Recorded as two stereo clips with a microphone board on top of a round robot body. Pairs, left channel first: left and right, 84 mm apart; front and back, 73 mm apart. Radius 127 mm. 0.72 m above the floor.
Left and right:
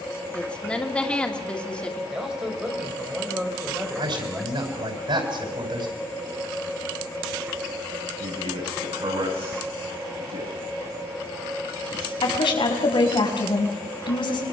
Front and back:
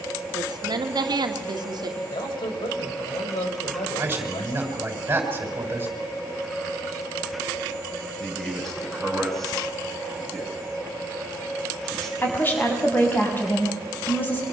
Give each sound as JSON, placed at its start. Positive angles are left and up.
{"t": 0.3, "sound": "a woman speaking", "azimuth_deg": 170, "distance_m": 2.0}
{"t": 2.1, "sound": "a man speaking", "azimuth_deg": -10, "distance_m": 5.0}
{"t": 4.0, "sound": "a man speaking", "azimuth_deg": -120, "distance_m": 5.5}
{"t": 8.2, "sound": "a man speaking", "azimuth_deg": -85, "distance_m": 8.5}
{"t": 12.2, "sound": "a woman speaking", "azimuth_deg": 65, "distance_m": 5.5}